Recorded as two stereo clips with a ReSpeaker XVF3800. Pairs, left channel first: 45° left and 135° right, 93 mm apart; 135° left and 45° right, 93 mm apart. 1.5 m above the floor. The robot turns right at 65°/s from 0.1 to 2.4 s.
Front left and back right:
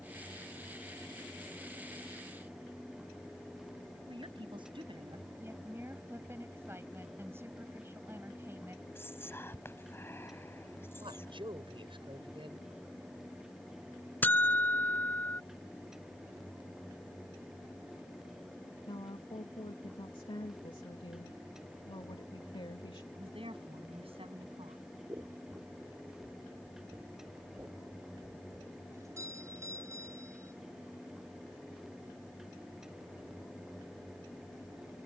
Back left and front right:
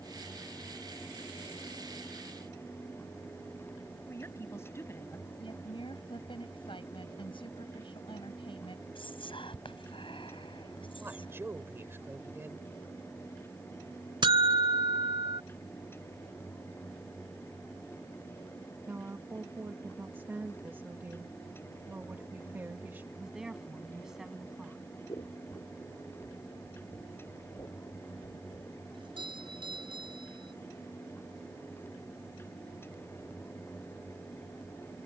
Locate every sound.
4.1 s a woman speaking: 160° right
5.4 s a woman speaking: 160° left
8.9 s whispering: 110° left
11.0 s a man speaking: 110° right
14.2 s a buzzer: 25° right
18.9 s a woman speaking: 25° left
23.1 s a woman speaking: 130° right
25.1 s scissors: 170° left
28.9 s a doorbell: 75° right